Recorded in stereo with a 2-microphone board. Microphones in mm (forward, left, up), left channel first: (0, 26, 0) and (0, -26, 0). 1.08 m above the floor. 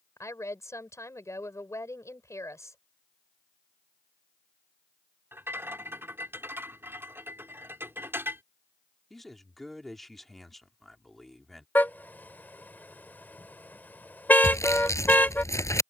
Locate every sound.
0.2 s a woman speaking: 85° left
5.3 s a rattle: 50° right (ahead or behind)
9.1 s a man speaking: 5° left (ahead or behind)
11.8 s a car horn: 40° left (ahead or behind)
14.4 s sawing: 80° left